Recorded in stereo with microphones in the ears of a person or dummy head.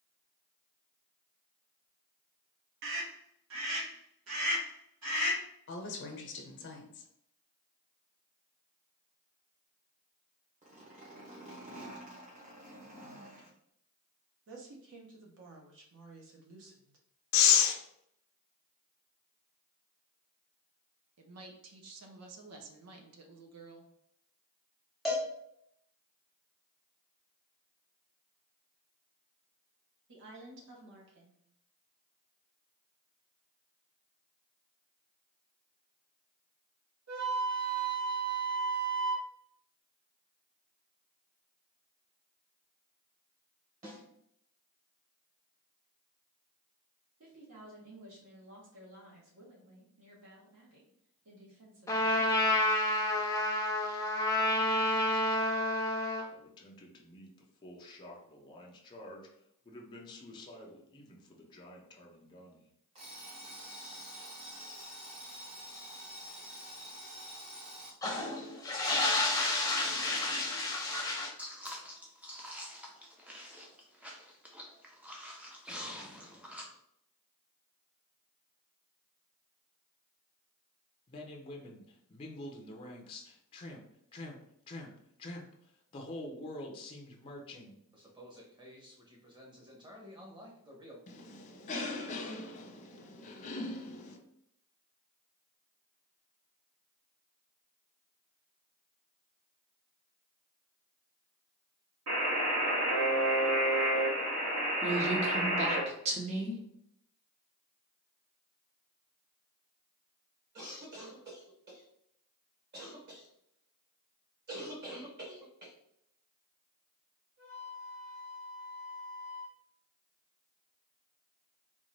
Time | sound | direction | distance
2.8 | a scream | 60° right (ahead or behind) | 0.8 m
5.7 | a woman speaking | 55° left (ahead or behind) | 0.9 m
10.6 | a zipper | 40° right (ahead or behind) | 1.2 m
14.5 | a woman speaking | 65° right (ahead or behind) | 0.9 m
17.3 | breathing | 75° left (ahead or behind) | 0.7 m
21.2 | a woman speaking | 75° right (ahead or behind) | 0.7 m
25.1 | a cowbell | 5° right (ahead or behind) | 0.9 m
30.1 | a woman speaking | 65° right (ahead or behind) | 1.0 m
37.1 | a flute | 85° right | 1.4 m
43.8 | a snare drum | 40° right (ahead or behind) | 1.8 m
47.2 | a woman speaking | 75° right (ahead or behind) | 1.5 m
51.9 | a trumpet | 15° left (ahead or behind) | 0.6 m
56.3 | a man speaking | 20° left (ahead or behind) | 0.6 m
63.0 | an alarm clock | 35° right (ahead or behind) | 1.0 m
68.0 | a toilet flushing | 20° left (ahead or behind) | 0.8 m
71.4 | chewing | 5° right (ahead or behind) | 0.5 m
75.7 | an explosion | 5° right (ahead or behind) | 0.7 m
81.1 | a man speaking | 25° left (ahead or behind) | 0.7 m
87.9 | a man speaking | 25° right (ahead or behind) | 1.0 m
91.1 | a cough | 35° left (ahead or behind) | 0.9 m
102.1 | a buzzer | 80° right | 2 m
104.8 | a woman speaking | 35° right (ahead or behind) | 1.1 m
110.5 | a cough | 50° right (ahead or behind) | 1.7 m
117.4 | a flute | 60° right (ahead or behind) | 1.5 m